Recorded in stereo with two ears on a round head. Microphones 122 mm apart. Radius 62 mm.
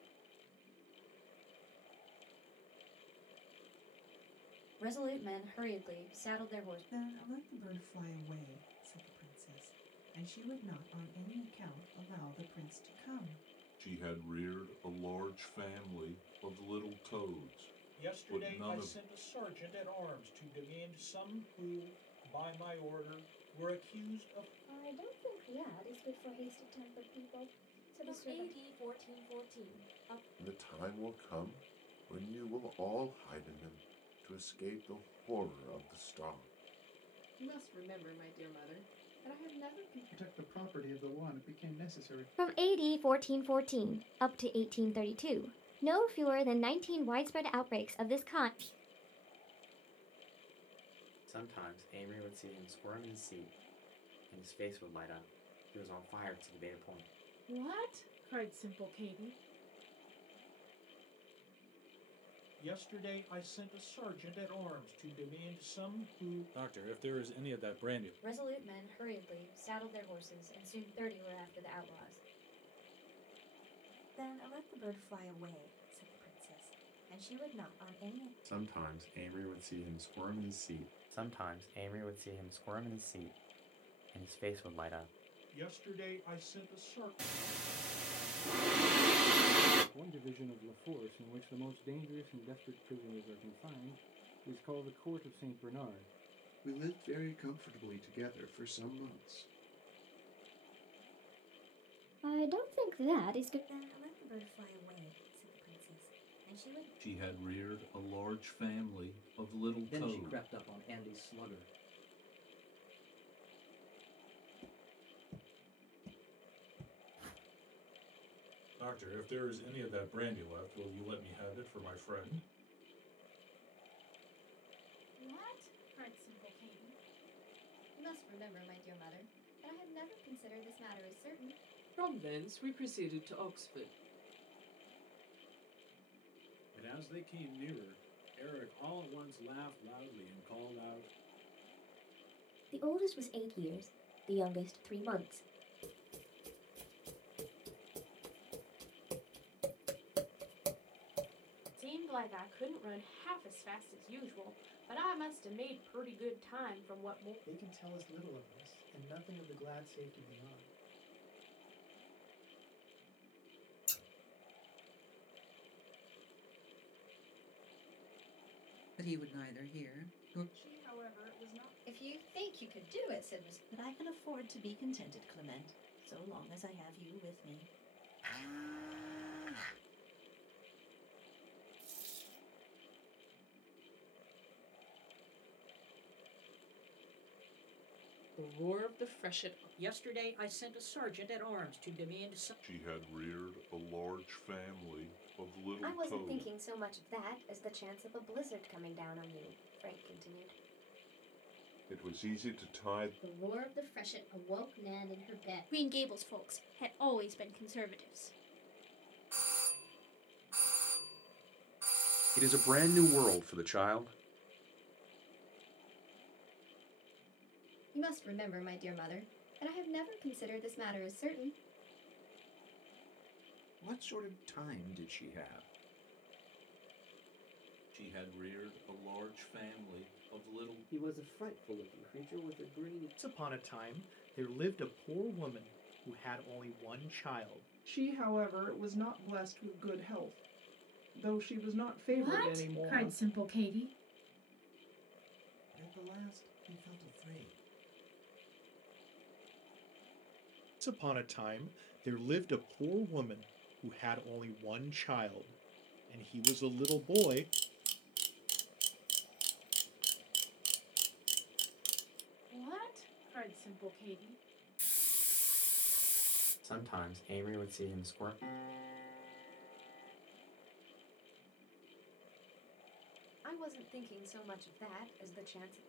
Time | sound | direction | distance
4.8 | a woman speaking | 25° left (ahead or behind) | 2 m
6.9 | a woman speaking | 65° left (ahead or behind) | 1.8 m
13.8 | a man speaking | 35° left (ahead or behind) | 1.6 m
18.0 | a man speaking | 55° left (ahead or behind) | 2.5 m
24.7 | a woman speaking | 60° left (ahead or behind) | 2.5 m
28.1 | a woman speaking | 35° left (ahead or behind) | 2 m
30.4 | a man speaking | 20° left (ahead or behind) | 1.0 m
37.4 | a woman speaking | 75° left (ahead or behind) | 1.8 m
40.1 | a man speaking | 85° left | 1.6 m
42.4 | a woman speaking | 5° left (ahead or behind) | 0.6 m
48.6 | a clunk | 40° right (ahead or behind) | 1.1 m
51.3 | a man speaking | 70° left (ahead or behind) | 1.4 m
57.5 | a woman speaking | 45° right (ahead or behind) | 0.8 m
62.6 | a man speaking | 35° left (ahead or behind) | 1.8 m
66.5 | a man speaking | 45° right (ahead or behind) | 0.5 m
68.2 | a woman speaking | 50° left (ahead or behind) | 2.5 m
74.2 | a woman speaking | 5° right (ahead or behind) | 1.9 m
78.5 | a man speaking | 70° right (ahead or behind) | 1.4 m
81.1 | a man speaking | 10° right (ahead or behind) | 0.7 m
85.5 | a man speaking | 70° left (ahead or behind) | 1.5 m
87.2 | breathing | 10° right (ahead or behind) | 1.6 m
89.9 | a man speaking | 15° right (ahead or behind) | 0.5 m
96.6 | a man speaking | 75° left (ahead or behind) | 1.1 m
102.2 | a woman speaking | 40° right (ahead or behind) | 0.6 m
103.7 | a woman speaking | 75° right (ahead or behind) | 1.2 m
107.0 | a man speaking | 60° left (ahead or behind) | 2.5 m
109.9 | a man speaking | 45° left (ahead or behind) | 0.9 m
114.6 | footsteps | 30° right (ahead or behind) | 1.8 m
117.2 | a whoosh | 40° right (ahead or behind) | 1.4 m
118.8 | a man speaking | 45° right (ahead or behind) | 1.9 m
125.2 | a woman speaking | 60° left (ahead or behind) | 2.5 m
128.0 | a woman speaking | 70° left (ahead or behind) | 1.8 m
132.0 | a woman speaking | 75° right (ahead or behind) | 1.0 m
136.7 | a man speaking | 75° left (ahead or behind) | 1.3 m
142.7 | a woman speaking | 5° left (ahead or behind) | 1.5 m
145.8 | tapping | 30° right (ahead or behind) | 1.2 m
151.8 | a woman speaking | 5° right (ahead or behind) | 2 m
157.5 | a man speaking | 30° left (ahead or behind) | 1.9 m
163.9 | scissors | 40° left (ahead or behind) | 3 m
169.0 | a woman speaking | 85° left | 0.7 m
170.5 | a woman speaking | 55° left (ahead or behind) | 3 m
171.9 | a woman speaking | 50° left (ahead or behind) | 3 m
173.7 | a woman speaking | 45° left (ahead or behind) | 1.4 m
178.2 | a blender | 10° left (ahead or behind) | 1.4 m
181.8 | a dropped coin | 45° right (ahead or behind) | 1.8 m
188.4 | a woman speaking | 55° left (ahead or behind) | 0.9 m
189.8 | a man speaking | 75° right (ahead or behind) | 1.0 m
192.6 | a man speaking | 10° left (ahead or behind) | 1.0 m
195.8 | a woman speaking | 20° right (ahead or behind) | 2 m
201.9 | a man speaking | 10° right (ahead or behind) | 0.6 m
203.2 | a woman speaking | 80° left | 1.5 m
205.7 | a woman speaking | 55° left (ahead or behind) | 0.7 m
209.3 | a doorbell | 15° right (ahead or behind) | 1.2 m
212.4 | a man speaking | 5° right (ahead or behind) | 0.5 m
217.9 | a woman speaking | 60° left (ahead or behind) | 1.3 m
223.8 | a man speaking | 55° left (ahead or behind) | 0.9 m
227.9 | a man speaking | 60° right (ahead or behind) | 1.5 m
230.9 | a man speaking | 35° left (ahead or behind) | 1.0 m
233.2 | a man speaking | 15° left (ahead or behind) | 0.8 m
237.9 | a woman speaking | 75° right (ahead or behind) | 0.8 m
242.1 | a woman speaking | 75° right (ahead or behind) | 1.8 m
245.7 | a man speaking | 80° right | 1.7 m
250.8 | a man speaking | 50° right (ahead or behind) | 0.6 m
256.4 | a camera shutter | 35° right (ahead or behind) | 0.5 m
262.5 | a woman speaking | 5° left (ahead or behind) | 1.5 m
264.8 | a hiss | 15° left (ahead or behind) | 1.6 m
266.6 | a man speaking | 35° left (ahead or behind) | 1.9 m
268.4 | a piano | 55° left (ahead or behind) | 2 m
273.4 | a woman speaking | 20° left (ahead or behind) | 1.4 m